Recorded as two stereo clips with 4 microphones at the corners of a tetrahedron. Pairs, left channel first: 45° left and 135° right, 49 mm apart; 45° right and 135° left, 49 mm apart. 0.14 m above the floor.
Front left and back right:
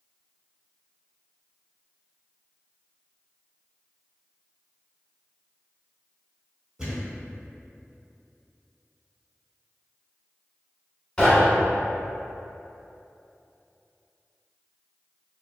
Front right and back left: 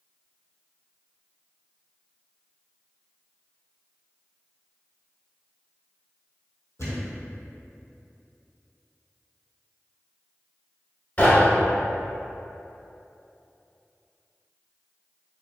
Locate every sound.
6.8 s a thud: 60° right, 1.5 m
11.2 s knocking: 20° right, 1.2 m